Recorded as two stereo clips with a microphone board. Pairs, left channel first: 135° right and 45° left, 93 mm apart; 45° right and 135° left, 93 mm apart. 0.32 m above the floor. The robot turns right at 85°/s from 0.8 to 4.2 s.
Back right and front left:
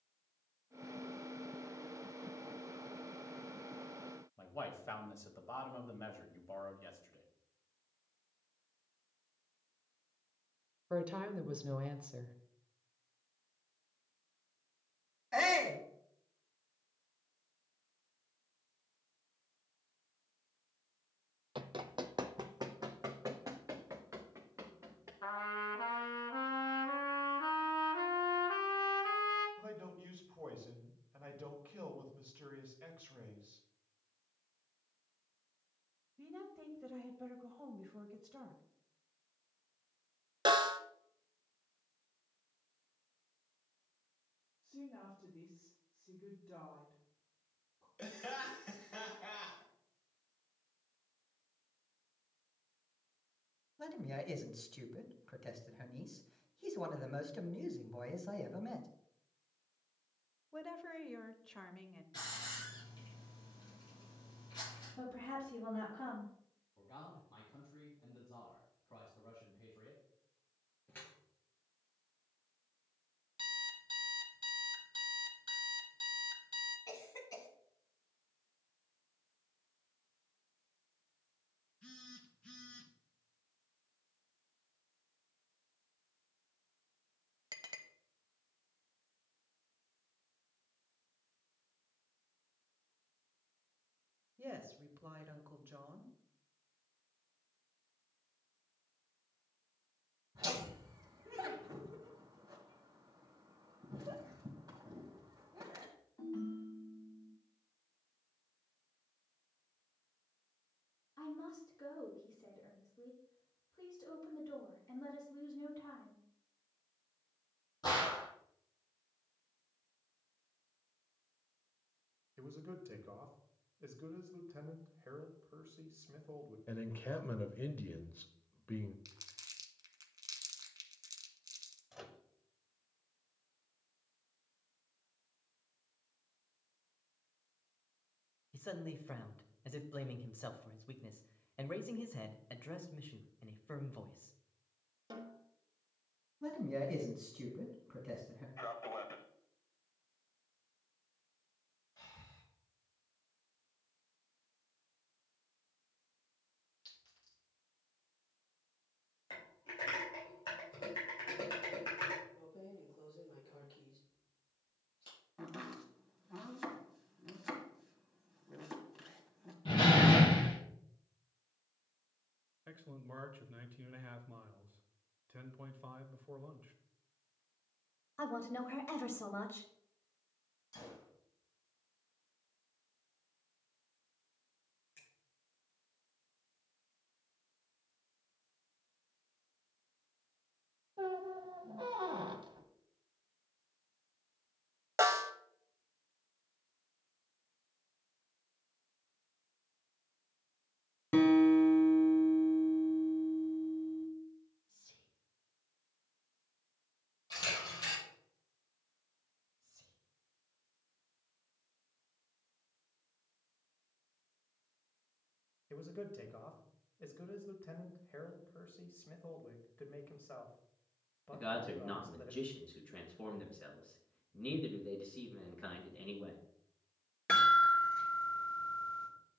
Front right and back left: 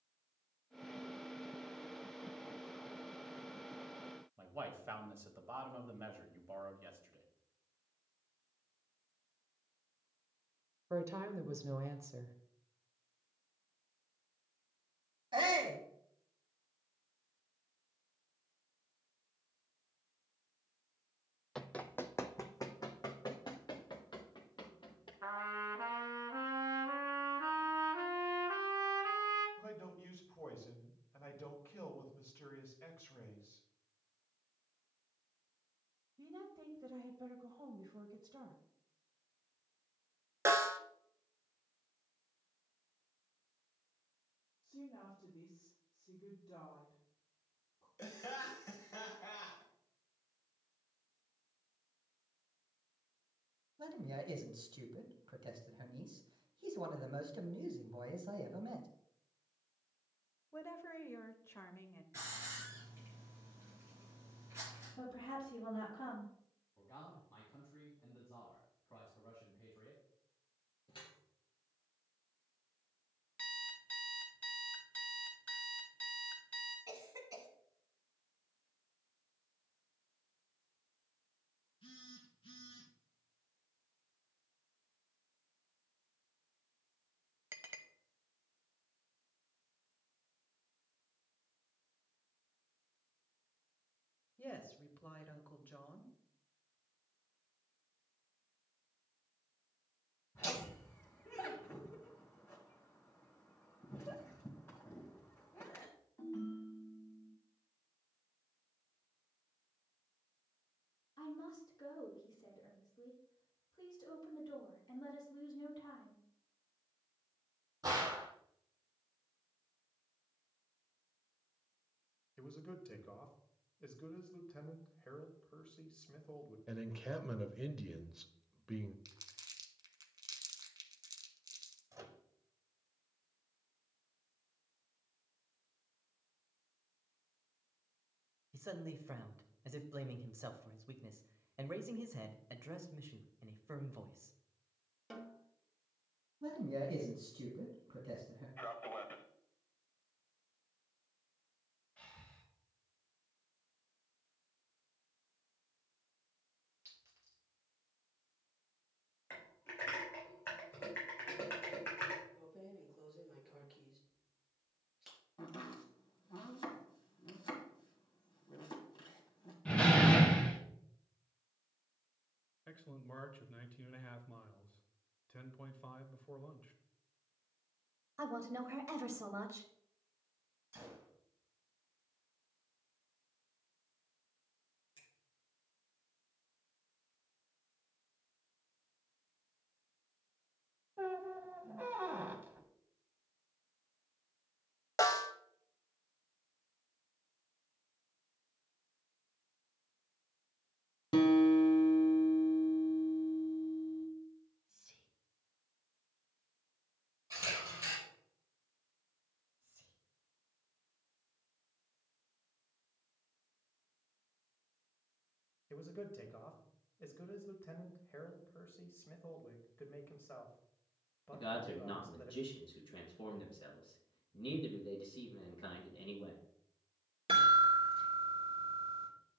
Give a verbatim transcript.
My wife found this at the bottom of the measure you borrowed yesterday. For a time there was no answer. I don't use poison, and I don't kill with mysterious X-rays. Do you not think that I had better go home before it gets dark? Soon after this, Sigurd died. Vladimir isn't stupid, protested her niece. He's one of the most amusing boys I ever met. Whatever your charming and... But perhaps he will not come. For God, my country, and the Tsar, cries the Russian patriot. Yes, replied Uncle John. I must go, he said earnestly. Please to open the door, and let us lose no time. It was a good takeoff, as good as Lieutenant Harold Percy Smith-Old would. An encampment of Indians being... He suddenly frowned, as if blaming himself for his weakness, and raising his head, addressed Mishu in a firm voice. Vladimir isn't stupid, protested her. Drop the weapon. Opening and closing my car keys. Excellent march of nineteen and a half miles. ten point five before lunch. I want to know her ever so much. It was a good takeoff, as good as Lieutenant Harold Percy Smith-Oldwig could make himself. But gods are not magicians who transform themselves. Neither do they deceive mankind in any way.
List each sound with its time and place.
4.4 s a man speaking: 175° right, 1.7 m
10.9 s a woman speaking: 110° left, 1.0 m
15.3 s a shout: 125° left, 2 m
21.6 s running footsteps: 40° left, 0.6 m; by 25.1 s 15° right, 2.5 m
25.2 s a trumpet: 170° right, 1.4 m
29.6 s a man speaking: 10° right, 1.8 m
36.2 s a woman speaking: 125° left, 1.6 m
40.5 s a snare drum: 75° left, 0.9 m
44.6 s a woman speaking: 70° right, 4.5 m
48.0 s laughter: 65° right, 1.8 m
53.8 s a man speaking: 140° left, 1.5 m
60.5 s a woman speaking: 55° right, 0.9 m
62.1 s a hiss: 170° right, 5 m
64.9 s a woman speaking: 80° right, 5.5 m
66.8 s a man speaking: 100° right, 3 m
70.9 s dripping: 65° right, 3 m
73.4 s an alarm clock: 30° left, 2.0 m
76.9 s a cough: straight behind, 3 m
81.8 s a phone buzzing: 55° right, 2.5 m
87.5 s a clink: 75° left, 0.9 m
94.4 s a woman speaking: 5° left, 1.4 m
100.3 s laughter: 10° left, 2.0 m
106.2 s a ringtone: 95° right, 1.8 m
111.2 s a woman speaking: 90° right, 6 m
117.8 s a gunshot: 175° right, 3 m
122.4 s a man speaking: 25° left, 1.6 m
126.7 s a man speaking: 145° right, 0.8 m
129.1 s crumpling: 90° left, 1.0 m
131.9 s a microwave: 130° left, 0.8 m
138.5 s a man speaking: 170° left, 1.0 m
145.1 s a snare drum: 45° left, 2 m
146.4 s a man speaking: 130° left, 2.5 m
148.6 s a man speaking: 100° right, 1.3 m
152.0 s breathing: 115° right, 1.8 m
156.8 s a clink: 165° right, 4.5 m
159.3 s typing on a keyboard: 110° right, 4 m
162.3 s keys jangling: 140° right, 4 m
165.4 s chopping: 45° right, 2 m
169.7 s a door slam: 120° right, 3 m
172.7 s a man speaking: 5° left, 1.0 m
178.2 s a woman speaking: 175° left, 1.3 m
180.7 s a gunshot: 170° right, 2 m
185.0 s a finger snap: 70° right, 3 m
191.0 s a squeak: 65° left, 0.7 m
195.0 s a snare drum: 5° right, 0.7 m
201.1 s a guitar: 65° right, 1.5 m
204.7 s whispering: 145° right, 1.9 m
207.3 s a camera shutter: 170° right, 6 m
209.6 s whispering: 75° left, 1.8 m
215.7 s a man speaking: 85° right, 1.6 m
221.3 s a man speaking: 60° right, 3 m
227.3 s a chime: 150° left, 3 m